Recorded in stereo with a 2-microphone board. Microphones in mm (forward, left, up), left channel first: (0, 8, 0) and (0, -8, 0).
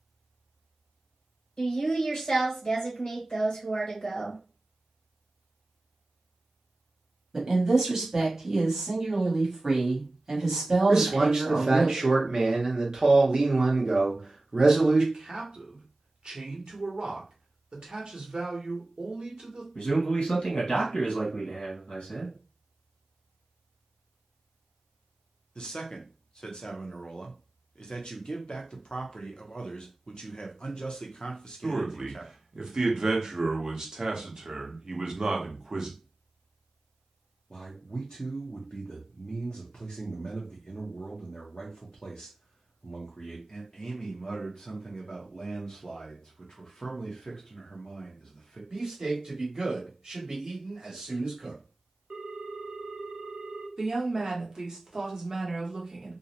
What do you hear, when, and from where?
1.6 s a woman speaking: 70° left (ahead or behind), 1.2 m
7.3 s a woman speaking: 30° right (ahead or behind), 1.1 m
10.9 s a man speaking: 45° right (ahead or behind), 0.9 m
15.1 s a man speaking: 60° right (ahead or behind), 0.9 m
19.8 s a man speaking: 75° left (ahead or behind), 1.4 m
25.6 s a man speaking: 60° left (ahead or behind), 0.6 m
31.6 s a man speaking: 45° right (ahead or behind), 0.8 m
37.5 s a man speaking: 70° left (ahead or behind), 0.6 m
43.5 s a man speaking: 45° left (ahead or behind), 0.8 m
48.7 s a man speaking: 45° right (ahead or behind), 1.1 m
52.1 s a ringtone: 25° right (ahead or behind), 0.9 m
53.8 s a woman speaking: 40° right (ahead or behind), 0.9 m